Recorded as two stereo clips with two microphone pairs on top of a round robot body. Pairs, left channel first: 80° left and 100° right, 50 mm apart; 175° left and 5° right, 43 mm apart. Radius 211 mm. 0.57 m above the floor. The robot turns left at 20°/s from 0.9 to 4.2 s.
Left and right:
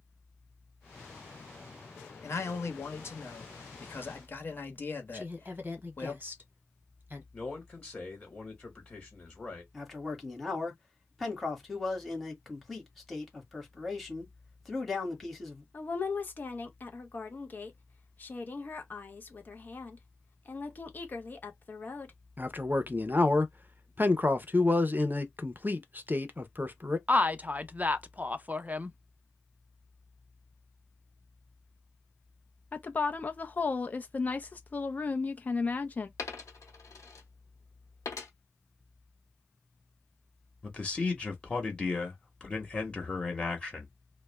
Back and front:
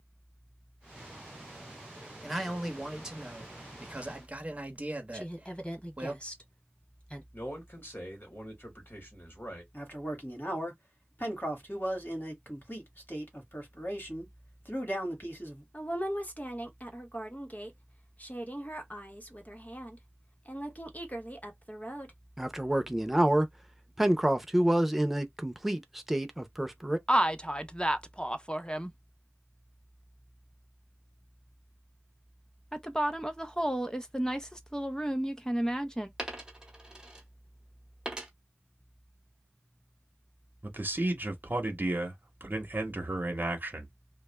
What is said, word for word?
And I only wanted to know because I got an idea that... She had evidently well, guessed. And no one can say that one interpretation is right. After working an hour, Pencroft, who was in a complete state of perspiration, threw down the pieces of... A woman was standing at her garden gate, shading her eyes with her hand, and looking eagerly up the road. After working an hour, Pencroft, who was in a complete state of perspiration... I tied that paw for him. At the bottom of the hole is the nicest little room you can imagine. But the siege of Potidaea put an end to her inaction.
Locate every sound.
2.2 s a man speaking: 80° left, 1.0 m; by 6.1 s 45° left, 1.0 m
5.1 s a woman speaking: 130° right, 1.4 m
7.3 s a man speaking: 145° left, 1.4 m
9.7 s a man speaking: 165° left, 1.5 m
15.7 s a woman speaking: 125° left, 1.0 m
22.4 s a man speaking: 75° right, 0.7 m
27.1 s a woman speaking: 125° right, 0.6 m
32.7 s a woman speaking: 95° left, 0.7 m
36.2 s a dropped coin: 70° left, 0.9 m
40.6 s a man speaking: 15° left, 0.9 m